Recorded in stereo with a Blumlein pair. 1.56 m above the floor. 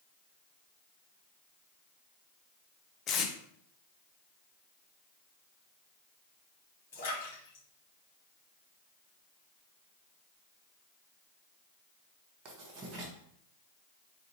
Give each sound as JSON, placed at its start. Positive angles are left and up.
{"t": 3.1, "sound": "tape being pulled", "azimuth_deg": 30, "distance_m": 0.8}
{"t": 6.9, "sound": "a splash", "azimuth_deg": 55, "distance_m": 2.0}
{"t": 12.4, "sound": "writing", "azimuth_deg": -30, "distance_m": 1.3}